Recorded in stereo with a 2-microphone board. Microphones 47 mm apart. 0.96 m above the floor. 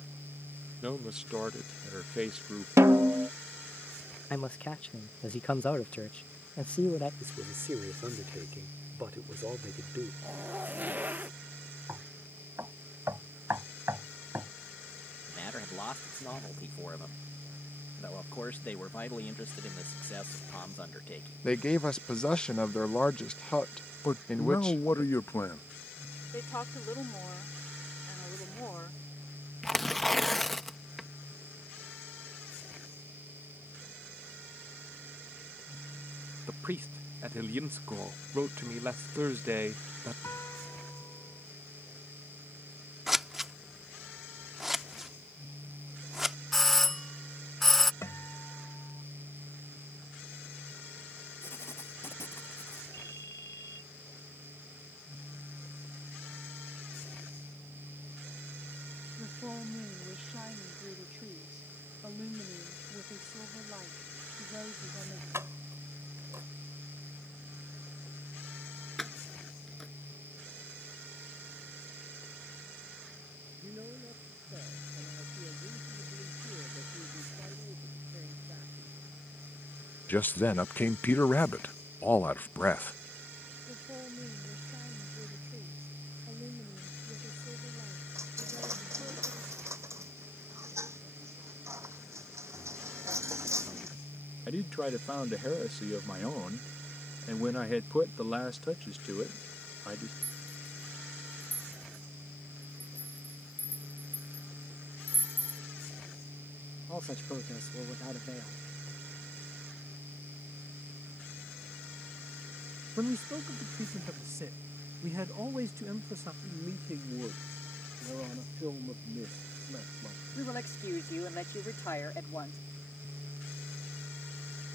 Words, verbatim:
Noma started, and her face grew pale. I must catch him as he comes out of church, and see what I... This was a serious undertaking, but it was all they could do. The matter had lost its novelty for them. Though, of course, they were vitally interested in the success of Tom's undertaking. They gave us possession of their largest hut, but in now which... what are your plans? They talked a little more, and a little more. The priest at Ilyinskol wrote to me last Thursday that... The full moon was shining through the trees, illumining with a silver light the roses on the ground. You know what to say, and I feel reasonably sure that you'll be quite able to turn back. Just then up came Peter Rabbit, all out of breath. The full moon was shining through the trees, illumining with a silver light the roses. I did try to found a heresy of my own, and when I had put the last touches to it, I just... All such protests were without avail. When we spoke of the treatment of the sick, we had always to emphasize meeting woods, whereon a film of mist slept like... We will excuse you and let you retire at once.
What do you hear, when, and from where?
0.8 s a man speaking: 15° right (ahead or behind)
2.8 s a snare drum: 75° right (ahead or behind)
4.3 s a man speaking: 25° left (ahead or behind)
7.2 s a man speaking: 55° right (ahead or behind)
10.2 s a zipper: 45° right (ahead or behind)
11.9 s knocking: 65° right (ahead or behind)
15.3 s a man speaking: 35° left (ahead or behind)
21.4 s a man speaking: 15° left (ahead or behind)
24.0 s a man speaking: 65° left (ahead or behind)
26.3 s a woman speaking: 70° left (ahead or behind)
29.6 s tearing paper: centre (ahead or behind)
36.5 s a man speaking: 55° right (ahead or behind)
40.2 s a piano: 75° left (ahead or behind)
43.1 s scissors: 5° right (ahead or behind)
46.5 s a doorbell: 5° left (ahead or behind)
48.0 s a guitar: 80° left
51.4 s writing: 60° left (ahead or behind)
52.9 s a ringtone: 70° left (ahead or behind)
59.2 s a woman speaking: 15° right (ahead or behind)
65.3 s keys jangling: 75° right (ahead or behind)
69.0 s keys jangling: 5° left (ahead or behind)
73.6 s a woman speaking: 85° right
80.1 s a man speaking: 40° left (ahead or behind)
83.7 s a woman speaking: 60° right (ahead or behind)
88.2 s a dropped coin: 80° right
94.5 s a man speaking: centre (ahead or behind)
100.2 s a rattle: 45° left (ahead or behind)
106.9 s a man speaking: 25° left (ahead or behind)
113.0 s a man speaking: 75° right (ahead or behind)
116.4 s a man speaking: 45° right (ahead or behind)
120.3 s a woman speaking: 75° left (ahead or behind)